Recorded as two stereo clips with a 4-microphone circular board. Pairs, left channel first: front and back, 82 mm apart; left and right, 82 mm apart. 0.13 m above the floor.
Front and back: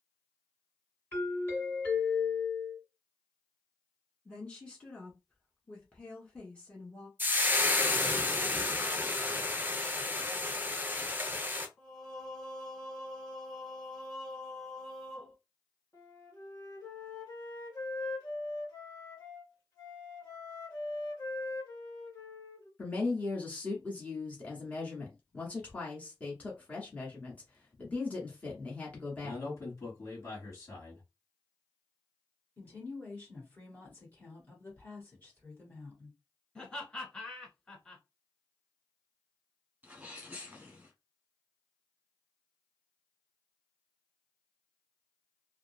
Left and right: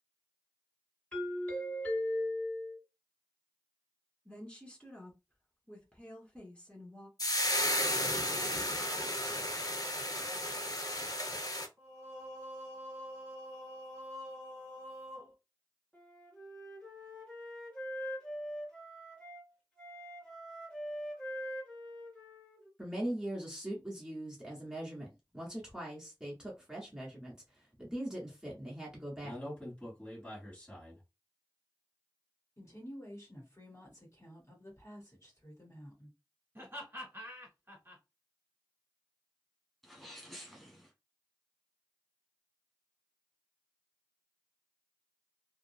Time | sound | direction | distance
1.1 | a doorbell | 30° left | 2.5 m
4.2 | a woman speaking | 40° left | 1.2 m
7.2 | frying | 120° left | 0.5 m
11.8 | singing | 75° right | 1.2 m
15.9 | a flute | 15° left | 1.5 m
22.8 | a woman speaking | 25° right | 1.2 m
29.2 | a man speaking | 25° left | 2 m
32.6 | a woman speaking | 60° left | 1.8 m
36.5 | laughter | 70° right | 1.3 m
39.8 | a sneeze | 175° left | 1.2 m